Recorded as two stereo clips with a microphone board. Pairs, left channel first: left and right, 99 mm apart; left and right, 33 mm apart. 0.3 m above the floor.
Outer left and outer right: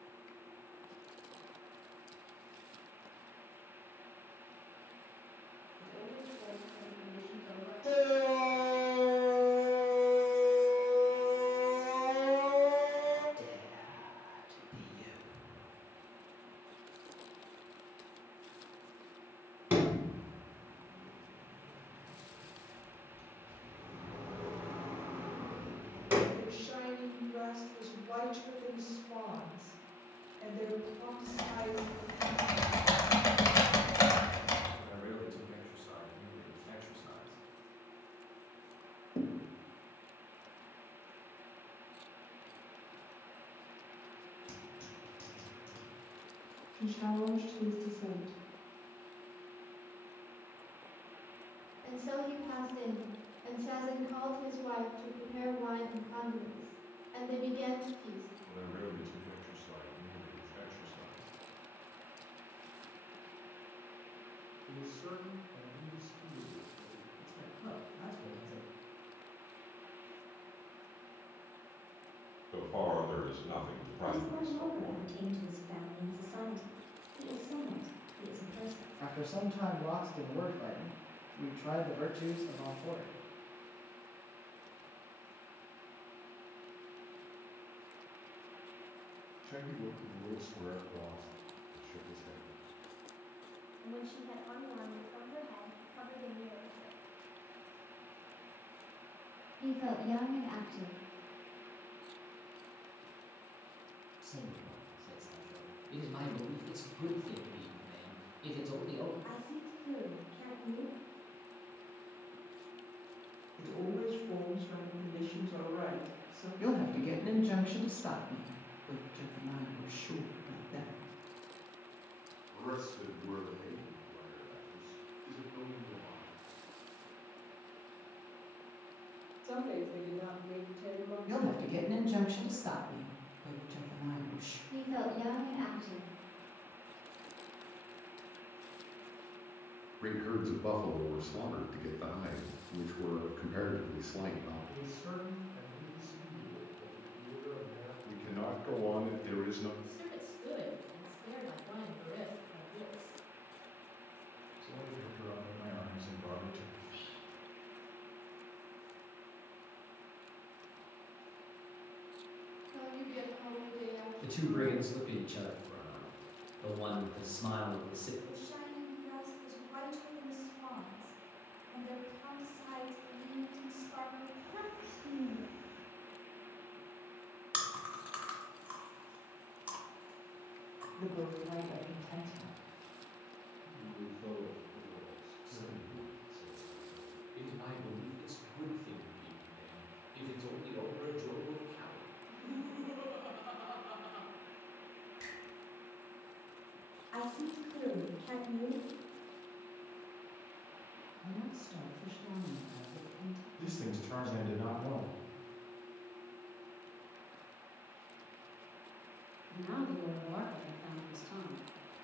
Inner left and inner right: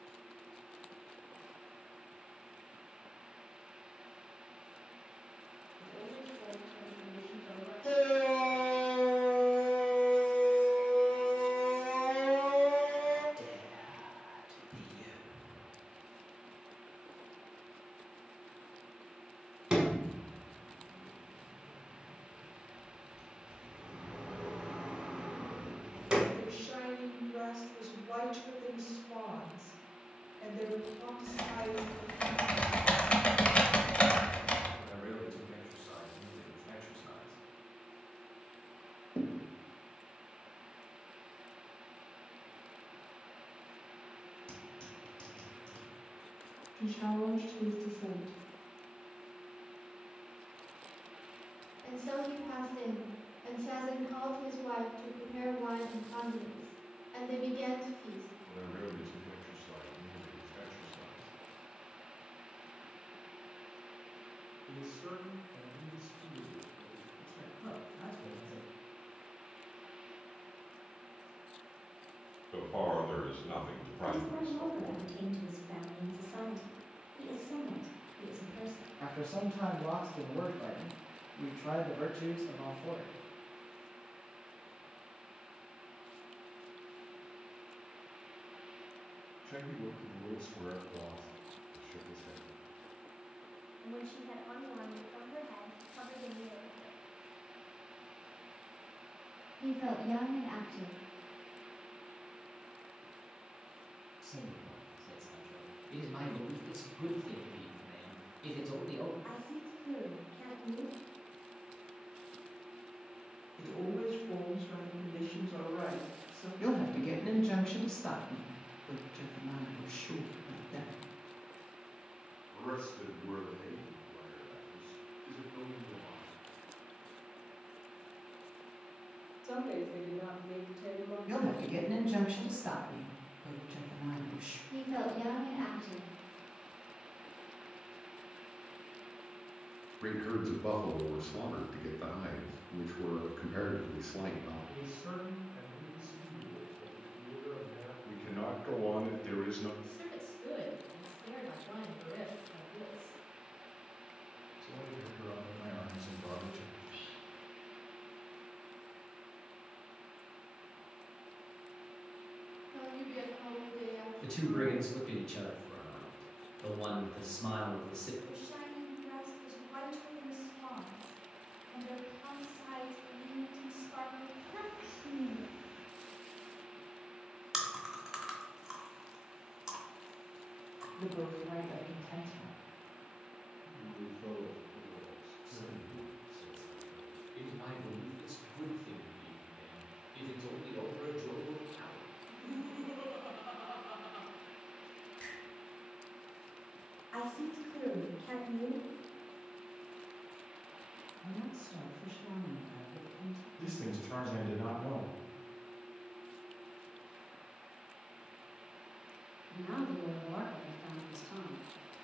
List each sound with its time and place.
5.8 s a woman speaking: 5° right (ahead or behind), 1.8 m; by 7.7 s centre (ahead or behind), 1.3 m
7.8 s a shout: 30° left (ahead or behind), 1.0 m
13.4 s whispering: 15° right (ahead or behind), 1.3 m
19.7 s a sliding door: 20° right (ahead or behind), 0.9 m
26.3 s a woman speaking: 10° right (ahead or behind), 1.8 m
31.3 s typing on a keyboard: 35° left (ahead or behind), 0.5 m
34.8 s a man speaking: 10° left (ahead or behind), 1.9 m
39.1 s a thud: 45° left (ahead or behind), 0.5 m
44.5 s tearing paper: 25° left (ahead or behind), 1.2 m
46.8 s a woman speaking: 5° left (ahead or behind), 1.2 m
51.8 s a woman speaking: 15° left (ahead or behind), 1.5 m
58.5 s a man speaking: 5° left (ahead or behind), 1.9 m
64.7 s a man speaking: 15° right (ahead or behind), 1.0 m
67.2 s a woman speaking: 35° left (ahead or behind), 1.6 m
72.5 s a man speaking: 40° left (ahead or behind), 1.3 m
74.0 s a woman speaking: 15° right (ahead or behind), 1.6 m
79.0 s a man speaking: 10° left (ahead or behind), 1.2 m
89.5 s a man speaking: 5° left (ahead or behind), 1.3 m
93.8 s a woman speaking: 5° left (ahead or behind), 1.2 m
99.6 s a woman speaking: 5° right (ahead or behind), 1.2 m
104.2 s a man speaking: 5° right (ahead or behind), 2 m
109.2 s a woman speaking: 25° left (ahead or behind), 1.3 m
113.6 s a woman speaking: 5° right (ahead or behind), 1.5 m
116.6 s a woman speaking: 15° left (ahead or behind), 0.9 m
122.5 s a man speaking: 25° left (ahead or behind), 2 m
129.4 s a woman speaking: 25° right (ahead or behind), 1.1 m
131.3 s a woman speaking: 25° right (ahead or behind), 1.2 m
134.7 s a woman speaking: 15° right (ahead or behind), 2 m
140.0 s a man speaking: 10° left (ahead or behind), 0.9 m
144.7 s a man speaking: 25° right (ahead or behind), 1.5 m
148.1 s a man speaking: 25° left (ahead or behind), 0.9 m
149.8 s a woman speaking: 15° left (ahead or behind), 1.4 m
154.6 s a man speaking: 15° right (ahead or behind), 0.9 m
156.8 s whispering: 35° right (ahead or behind), 1.1 m
162.7 s a woman speaking: 10° left (ahead or behind), 1.9 m
164.2 s a man speaking: 15° left (ahead or behind), 1.4 m
168.2 s a woman speaking: 30° right (ahead or behind), 1.4 m
174.4 s a child speaking: 25° right (ahead or behind), 0.9 m
177.5 s chewing: 15° right (ahead or behind), 0.7 m
181.0 s a woman speaking: 25° left (ahead or behind), 2 m
183.7 s a man speaking: centre (ahead or behind), 1.4 m
185.4 s a man speaking: 5° right (ahead or behind), 2 m
192.2 s laughter: 5° left (ahead or behind), 1.7 m
195.2 s a finger snap: 30° left (ahead or behind), 1.6 m
197.1 s a woman speaking: 5° left (ahead or behind), 2 m
201.2 s a woman speaking: 5° right (ahead or behind), 1.0 m
203.6 s a man speaking: 5° right (ahead or behind), 1.4 m
209.5 s a woman speaking: 10° right (ahead or behind), 1.0 m